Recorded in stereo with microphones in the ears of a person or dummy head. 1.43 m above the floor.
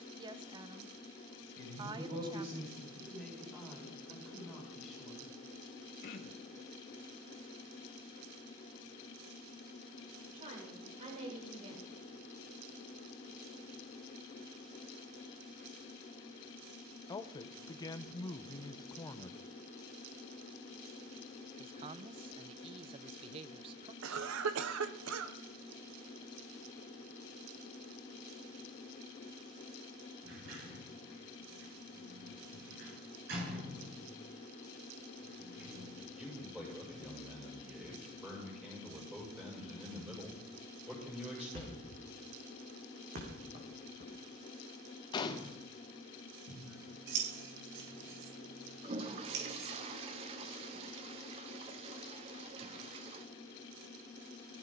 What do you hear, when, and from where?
0.2 s a woman speaking: 20° right (ahead or behind), 0.9 m
1.6 s a man speaking: 40° right (ahead or behind), 6.5 m
2.9 s a woman speaking: centre (ahead or behind), 5.5 m
6.0 s throat clearing: 40° left (ahead or behind), 0.9 m
10.3 s a woman speaking: 40° right (ahead or behind), 4.5 m
17.1 s a man speaking: 20° left (ahead or behind), 0.6 m
21.6 s a man speaking: 30° right (ahead or behind), 0.6 m
24.0 s a cough: 70° right (ahead or behind), 0.8 m
30.2 s a sliding door: 70° right (ahead or behind), 9.5 m
36.0 s a man speaking: 5° right (ahead or behind), 7 m
41.5 s a thud: 45° right (ahead or behind), 4.5 m
45.1 s a gunshot: 25° left (ahead or behind), 1.2 m
46.5 s scissors: 70° right (ahead or behind), 5 m
48.8 s a toilet flushing: 35° right (ahead or behind), 1.0 m